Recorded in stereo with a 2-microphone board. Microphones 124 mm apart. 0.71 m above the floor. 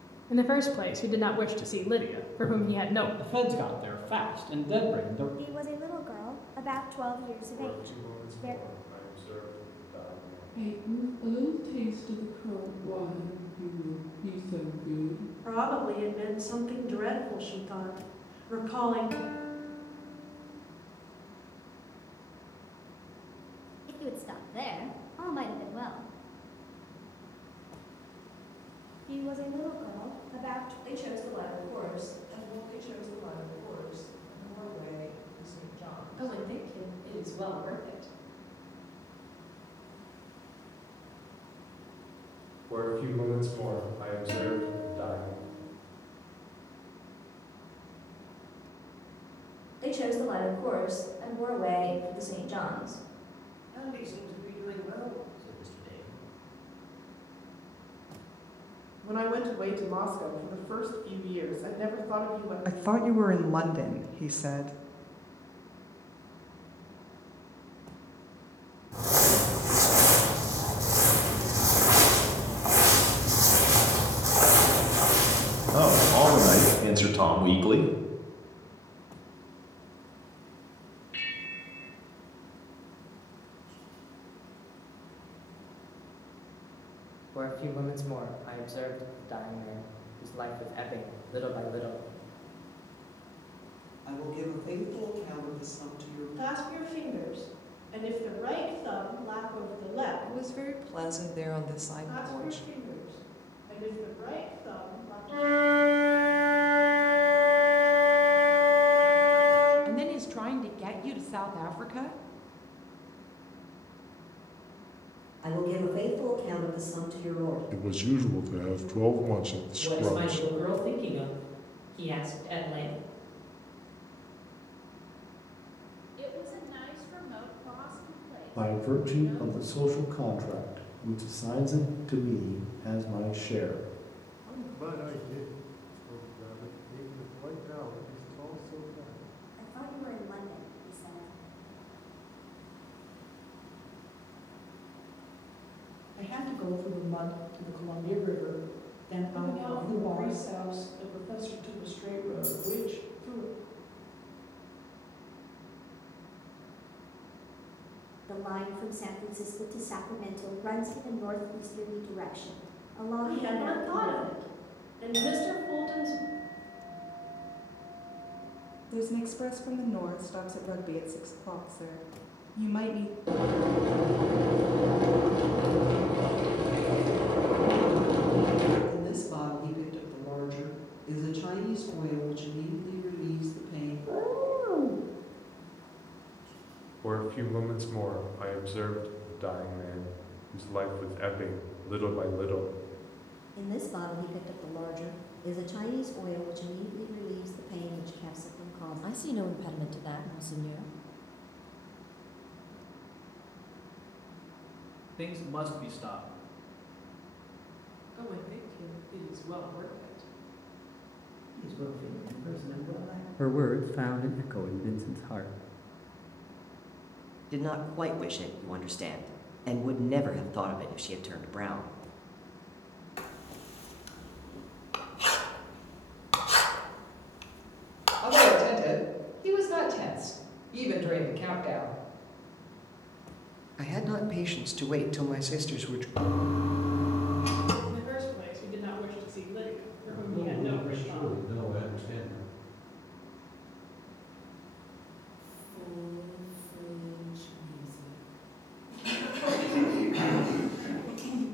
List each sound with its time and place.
0.3 s a woman speaking: 30° left (ahead or behind), 0.6 m
3.2 s a man speaking: 50° right (ahead or behind), 1.0 m
5.4 s a woman speaking: 15° right (ahead or behind), 0.6 m
7.5 s a man speaking: 60° left (ahead or behind), 3 m
10.6 s a woman speaking: 50° left (ahead or behind), 1.0 m
15.4 s a woman speaking: 10° right (ahead or behind), 1.6 m
19.1 s a guitar: 10° left (ahead or behind), 0.8 m
23.9 s a woman speaking: 15° left (ahead or behind), 0.7 m
29.1 s a woman speaking: 50° right (ahead or behind), 0.9 m
30.8 s a woman speaking: 80° right, 3 m
32.7 s a woman speaking: 35° left (ahead or behind), 3.5 m
36.2 s a woman speaking: 50° right (ahead or behind), 3 m
42.7 s a man speaking: 45° right (ahead or behind), 1.9 m
44.3 s a guitar: 45° left (ahead or behind), 0.9 m
49.8 s a woman speaking: 25° left (ahead or behind), 2 m
53.7 s a man speaking: 55° right (ahead or behind), 2.5 m
59.0 s a woman speaking: 45° right (ahead or behind), 1.0 m
62.6 s a woman speaking: 10° right (ahead or behind), 0.6 m
68.9 s crumpling: 25° right (ahead or behind), 0.9 m
75.7 s a man speaking: 35° right (ahead or behind), 0.9 m
81.1 s a bell: 15° left (ahead or behind), 0.6 m
87.3 s a man speaking: 30° left (ahead or behind), 0.9 m
94.0 s a woman speaking: 55° left (ahead or behind), 1.8 m
96.4 s a woman speaking: 65° right (ahead or behind), 2.5 m
100.2 s a woman speaking: centre (ahead or behind), 0.7 m
102.0 s a woman speaking: 25° left (ahead or behind), 2.5 m
105.3 s a flute: 65° right (ahead or behind), 1.3 m
109.8 s a woman speaking: 5° right (ahead or behind), 0.7 m
115.4 s a woman speaking: 55° right (ahead or behind), 2 m
117.7 s a man speaking: 5° right (ahead or behind), 0.6 m
119.8 s a woman speaking: 50° right (ahead or behind), 2 m
126.2 s a woman speaking: 35° right (ahead or behind), 1.3 m
128.6 s a man speaking: 25° left (ahead or behind), 0.9 m
134.5 s a man speaking: 10° right (ahead or behind), 1.1 m
139.6 s a woman speaking: 30° left (ahead or behind), 1.9 m
146.2 s a woman speaking: 60° left (ahead or behind), 1.4 m
149.3 s a woman speaking: 10° right (ahead or behind), 1.9 m
152.4 s keys jangling: 50° left (ahead or behind), 3.5 m
158.3 s a woman speaking: 10° left (ahead or behind), 1.0 m
163.2 s a woman speaking: 65° right (ahead or behind), 2.5 m
165.1 s a clink: 80° left, 2.5 m
168.9 s a woman speaking: 40° left (ahead or behind), 0.8 m
173.3 s boiling: 35° right (ahead or behind), 1.1 m
178.9 s a woman speaking: 40° left (ahead or behind), 1.3 m
184.1 s a cat meowing: 35° right (ahead or behind), 0.7 m
187.0 s a man speaking: 10° left (ahead or behind), 0.8 m
193.6 s a woman speaking: 30° left (ahead or behind), 0.6 m
199.0 s a woman speaking: 40° left (ahead or behind), 0.6 m
205.2 s a man speaking: centre (ahead or behind), 0.9 m
208.2 s a woman speaking: 35° right (ahead or behind), 1.7 m
211.6 s a man speaking: 50° right (ahead or behind), 1.9 m
213.4 s a man speaking: 20° left (ahead or behind), 0.5 m
217.5 s a man speaking: 5° right (ahead or behind), 0.7 m
223.2 s writing: 55° left (ahead or behind), 0.6 m
228.2 s a woman speaking: 60° right (ahead or behind), 2 m
233.8 s a man speaking: centre (ahead or behind), 0.7 m
236.2 s a toilet flushing: 55° left (ahead or behind), 0.6 m
237.8 s a woman speaking: 65° right (ahead or behind), 2.5 m
240.3 s a man speaking: 75° left (ahead or behind), 3.5 m
245.4 s a woman speaking: 65° right (ahead or behind), 2.5 m
248.9 s throat clearing: 50° left (ahead or behind), 2.5 m